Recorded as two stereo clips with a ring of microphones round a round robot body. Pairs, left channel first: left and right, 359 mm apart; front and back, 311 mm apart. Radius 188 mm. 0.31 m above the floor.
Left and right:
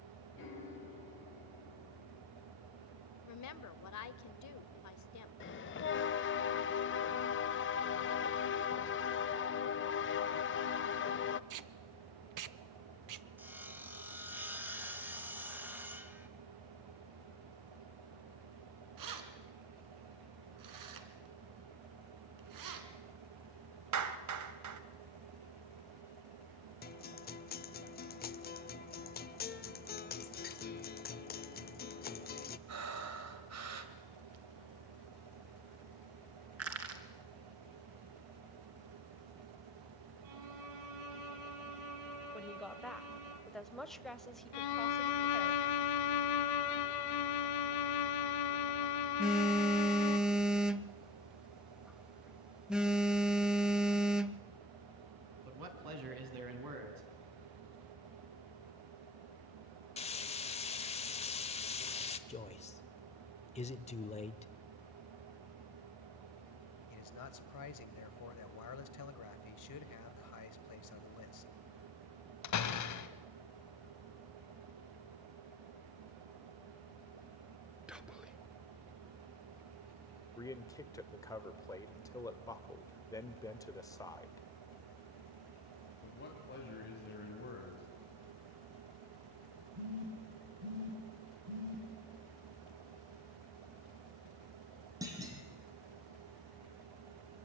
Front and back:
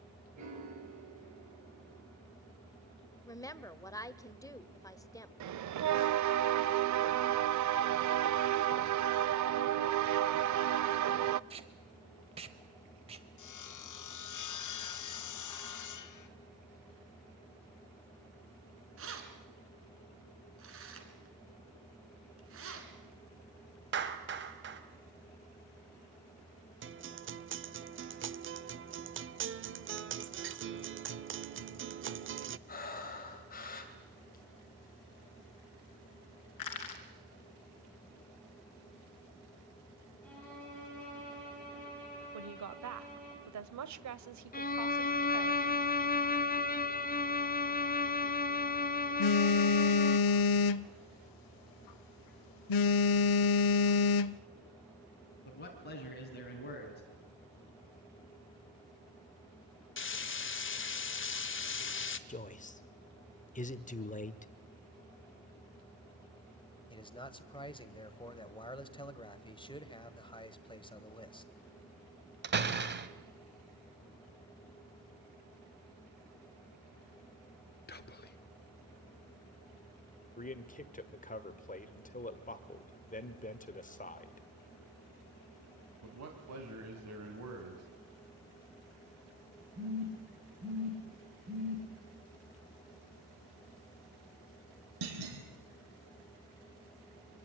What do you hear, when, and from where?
0.4 s a piano: 150° left, 5 m
3.3 s a woman speaking: 75° left, 1.2 m
5.4 s a bell: 150° left, 0.7 m
11.5 s tape being pulled: 110° right, 0.9 m
13.4 s sawing: 5° right, 1.6 m
19.0 s keys jangling: 125° right, 2.5 m
23.9 s a clap: 125° right, 1.7 m
26.8 s a guitar: 145° left, 0.7 m
32.7 s breathing: 55° right, 2.5 m
36.6 s crushing: 40° right, 3 m
40.2 s a violin: 85° right, 5.5 m
42.3 s a woman speaking: straight behind, 1.4 m
44.5 s a violin: 65° left, 1.3 m
49.2 s a phone buzzing: straight ahead, 0.6 m
55.5 s a man speaking: 60° right, 3.5 m
60.0 s frying: 25° left, 1.4 m
62.3 s a man speaking: 40° left, 0.9 m
66.9 s a man speaking: 70° left, 1.6 m
72.4 s a door slam: 125° left, 1.9 m
77.9 s whispering: 5° right, 1.2 m
80.4 s a man speaking: 20° left, 1.5 m
86.0 s a man speaking: 150° left, 2.5 m
89.8 s a phone buzzing: 110° right, 7 m
95.0 s a clunk: 170° right, 4 m